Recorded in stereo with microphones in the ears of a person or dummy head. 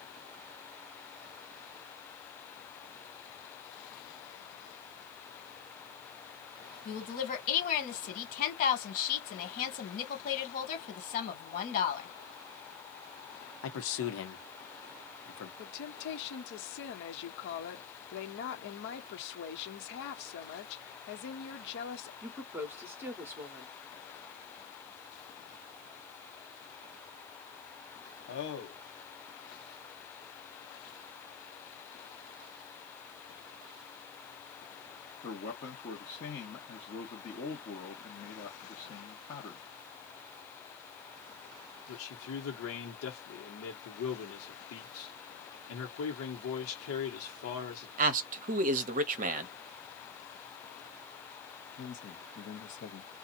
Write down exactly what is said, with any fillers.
We will deliver anywhere in the city ten thousand sheets and a handsome nickel-plated holder for the sum of one dollar. I pursued him. For the temptation to sin, as you call it, lay not in my persuasions half so much as in your jealous... You propose to steal this woman. Oh. Her weapons were the same as those of the old world and made after the same pattern. But she threw the grain deftly amid the wilderness of beaks, and her quavering voice carried as far as it... Asked, who is the rich man? Wednesday, November seventh.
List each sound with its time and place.
6.8 s a woman speaking: 50° left (ahead or behind), 1.7 m
13.6 s a man speaking: 70° left (ahead or behind), 1.0 m
15.6 s a woman speaking: 70° left (ahead or behind), 1.1 m
22.2 s a woman speaking: 15° right (ahead or behind), 0.9 m
28.3 s a man speaking: 65° left (ahead or behind), 1.4 m
35.2 s a man speaking: 25° left (ahead or behind), 1.0 m
41.9 s a man speaking: 85° left, 1.0 m
48.0 s a man speaking: 40° right (ahead or behind), 0.8 m
51.8 s a man speaking: 35° left (ahead or behind), 0.8 m